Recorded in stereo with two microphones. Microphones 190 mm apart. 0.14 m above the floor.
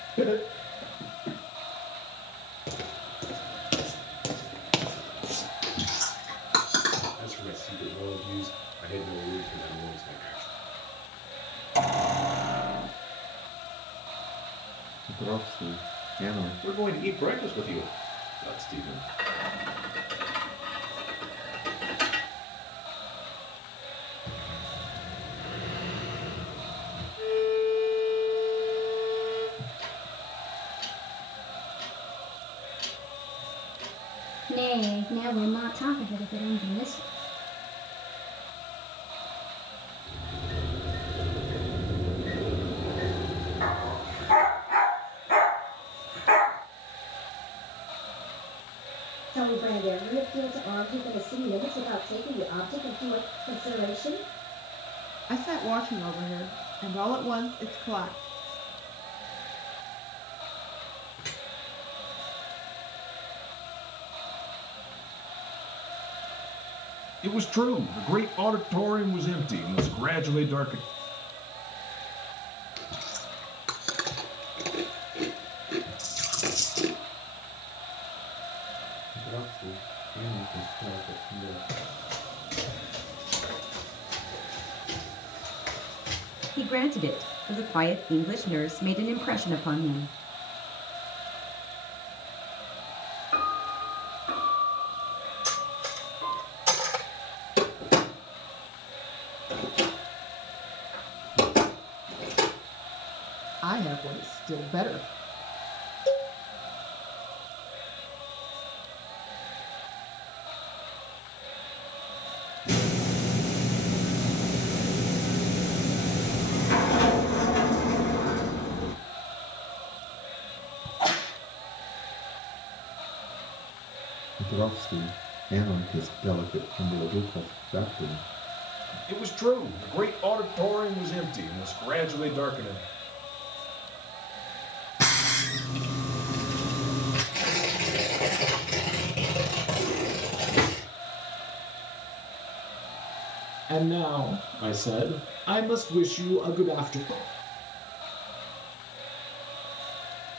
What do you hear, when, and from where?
0.2 s laughter: 55° left (ahead or behind), 5 m; by 1.4 s 50° left (ahead or behind), 4.5 m
2.7 s footsteps: 55° left (ahead or behind), 3 m; by 5.5 s 45° right (ahead or behind), 1.2 m
5.6 s chewing: 75° left (ahead or behind), 3.5 m
7.2 s a man speaking: 70° left (ahead or behind), 5.5 m
9.5 s a squeak: 60° left (ahead or behind), 2.5 m
15.1 s a man speaking: 10° right (ahead or behind), 1.9 m
16.6 s a man speaking: 50° left (ahead or behind), 3 m
19.1 s a rattle: centre (ahead or behind), 3.5 m
24.2 s breathing: 75° left (ahead or behind), 5.5 m
27.2 s a violin: 55° left (ahead or behind), 5 m
29.6 s ticking: 60° left (ahead or behind), 5 m
34.5 s a woman speaking: 15° left (ahead or behind), 1.6 m
40.0 s a sliding door: 15° left (ahead or behind), 4 m
43.6 s a dog barking: 50° left (ahead or behind), 3.5 m
49.3 s a woman speaking: 70° left (ahead or behind), 4.5 m
55.3 s a woman speaking: 5° left (ahead or behind), 3 m
61.2 s dripping: 65° left (ahead or behind), 1.9 m
67.2 s a man speaking: 10° right (ahead or behind), 1.2 m
69.8 s a thud: 5° left (ahead or behind), 2.5 m
72.8 s chewing: 65° right (ahead or behind), 1.2 m
76.0 s a dropped coin: 15° left (ahead or behind), 1.8 m
79.1 s a man speaking: 75° left (ahead or behind), 4 m
81.7 s running footsteps: 60° left (ahead or behind), 6 m; by 86.5 s 85° left, 4.5 m
86.6 s a woman speaking: 15° left (ahead or behind), 1.2 m
93.3 s a piano: 65° left (ahead or behind), 5.5 m
95.4 s cutlery clinking: 15° right (ahead or behind), 4 m
97.6 s a door slam: 50° left (ahead or behind), 4.5 m
103.6 s a woman speaking: 20° right (ahead or behind), 1.1 m
106.1 s a cowbell: 20° left (ahead or behind), 1.7 m
112.7 s a hiss: 65° left (ahead or behind), 2.5 m
116.2 s a sliding door: 70° left (ahead or behind), 1.2 m
120.8 s a crack: 30° left (ahead or behind), 1.7 m
124.4 s a man speaking: 40° left (ahead or behind), 1.7 m
129.1 s a man speaking: centre (ahead or behind), 4 m
135.0 s a hiss: 15° left (ahead or behind), 2 m
137.3 s tearing paper: 45° left (ahead or behind), 3.5 m
139.8 s a drawer: 60° left (ahead or behind), 3.5 m
143.7 s a man speaking: 40° right (ahead or behind), 2 m
147.1 s a cupboard door: 60° left (ahead or behind), 1.9 m